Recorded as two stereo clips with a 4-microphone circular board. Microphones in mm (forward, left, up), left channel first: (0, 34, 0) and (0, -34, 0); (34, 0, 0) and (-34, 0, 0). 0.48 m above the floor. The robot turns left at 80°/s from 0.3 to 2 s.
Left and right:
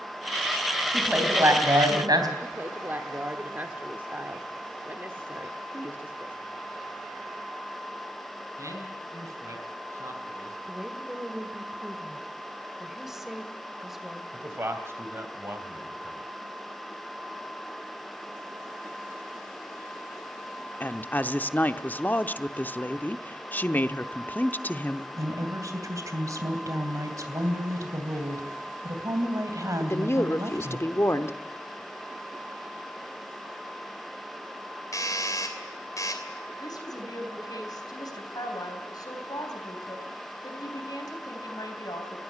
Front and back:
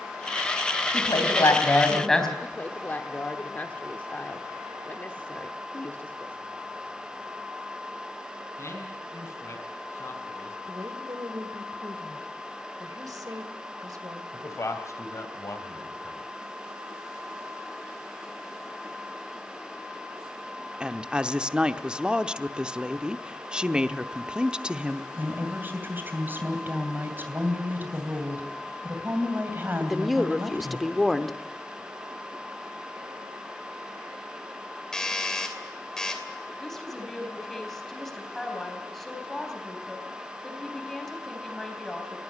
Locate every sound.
0.9 s a woman speaking: 5° left, 4 m; by 2.3 s 80° right, 4 m
2.4 s a woman speaking: 50° right, 1.0 m
8.6 s a man speaking: 50° right, 4.5 m
10.7 s a woman speaking: 175° right, 1.9 m
14.3 s a man speaking: 40° right, 3 m
20.8 s a woman speaking: 120° left, 0.7 m
25.2 s a woman speaking: 120° right, 3 m
29.8 s a woman speaking: 95° left, 0.9 m
34.9 s a doorbell: 80° left, 2.5 m
36.6 s a woman speaking: 85° left, 3.5 m